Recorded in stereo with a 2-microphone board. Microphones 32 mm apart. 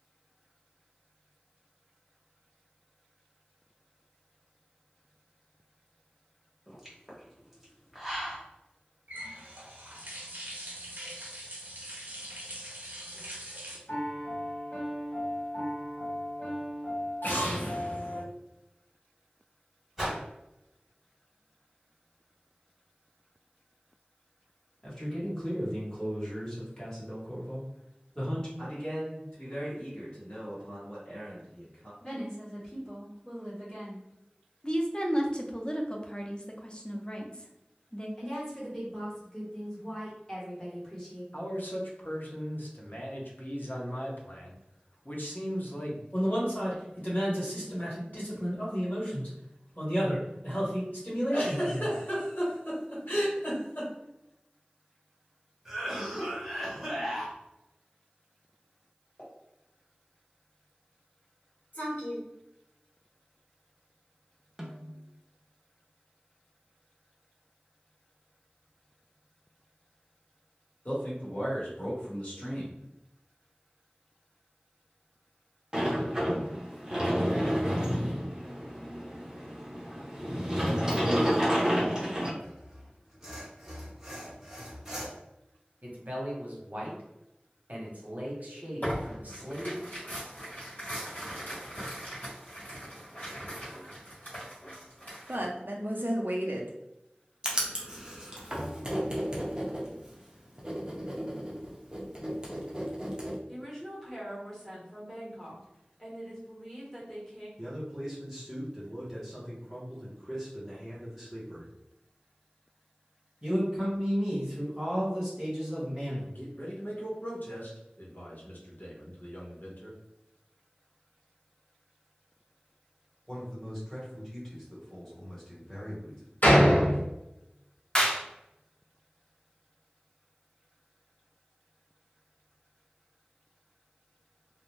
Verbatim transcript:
After getting clear of the enclosures of Casa del Corvo, the hunt I began to be very eager to know upon what errand he had come. Venice as a people will live again. These men left to political parties the question of rights. They and as for the big box of good things, why, everybody appreciates. How are such persons to manage bees on my plan, which seems like... On the one side, it demands a systematic discipline of the emotions. On the other, a healthy stimulation of them. Thank you. They'll think the wire is broke from the stream. Its belly was white, and its legs shaded from the sleeve. But Mademoiselle waited. The original pair were sent from Bangkok, and it is believed that they came... The other policeman stooped and looked at something crumpled and crisp in the hand of the sleeper. You accompany me through all the stages of manhood. Get ready to make your protest, advised Mister Damon to the young inventor. One of the most dreadful duties that falls almost invariably to...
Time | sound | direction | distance
6.7 | a pop | 5° right (ahead or behind) | 1.1 m
9.1 | a running tap | 55° right (ahead or behind) | 0.6 m
13.9 | a piano | 70° left (ahead or behind) | 1.2 m
17.2 | an explosion | 70° left (ahead or behind) | 0.5 m
20.0 | a whoosh | 5° right (ahead or behind) | 1.6 m
24.8 | a man speaking | 20° left (ahead or behind) | 1.1 m
28.6 | a man speaking | 35° left (ahead or behind) | 1.1 m
32.0 | a woman speaking | 10° left (ahead or behind) | 1.1 m
34.6 | a woman speaking | 30° left (ahead or behind) | 0.5 m
38.2 | a woman speaking | 15° left (ahead or behind) | 1.2 m
41.3 | a man speaking | 70° left (ahead or behind) | 0.6 m
46.1 | a man speaking | 45° left (ahead or behind) | 1.4 m
51.3 | a giggle | 60° left (ahead or behind) | 1.2 m
55.6 | a cough | 5° right (ahead or behind) | 1.0 m
59.2 | a pop | 50° left (ahead or behind) | 1.5 m
61.7 | a woman speaking | 50° left (ahead or behind) | 1.2 m
64.6 | a snare drum | 10° right (ahead or behind) | 0.5 m
70.8 | a man speaking | 40° left (ahead or behind) | 1.3 m
75.7 | a sliding door | 20° right (ahead or behind) | 0.7 m
82.4 | sawing | 10° right (ahead or behind) | 0.9 m
85.8 | a man speaking | 50° right (ahead or behind) | 0.9 m
88.8 | tearing paper | 50° left (ahead or behind) | 1.4 m
95.3 | a woman speaking | 75° right (ahead or behind) | 0.5 m
97.4 | writing | 25° right (ahead or behind) | 0.7 m
103.5 | a woman speaking | 10° left (ahead or behind) | 1.2 m
107.6 | a man speaking | centre (ahead or behind) | 0.8 m
113.4 | a man speaking | 20° right (ahead or behind) | 1.1 m
116.3 | a man speaking | 60° left (ahead or behind) | 1.0 m
123.3 | a man speaking | 10° left (ahead or behind) | 1.4 m
126.4 | a door slam | 55° left (ahead or behind) | 0.8 m
128.0 | a clap | 30° left (ahead or behind) | 0.7 m